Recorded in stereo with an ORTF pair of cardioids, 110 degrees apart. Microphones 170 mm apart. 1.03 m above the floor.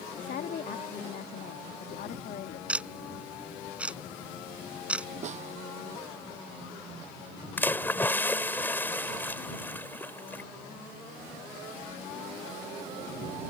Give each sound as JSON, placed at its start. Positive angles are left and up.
{"t": 0.2, "sound": "a woman speaking", "azimuth_deg": 55}
{"t": 2.7, "sound": "ticking", "azimuth_deg": -5}
{"t": 5.2, "sound": "a snare drum", "azimuth_deg": -45}
{"t": 7.6, "sound": "a splash", "azimuth_deg": 10}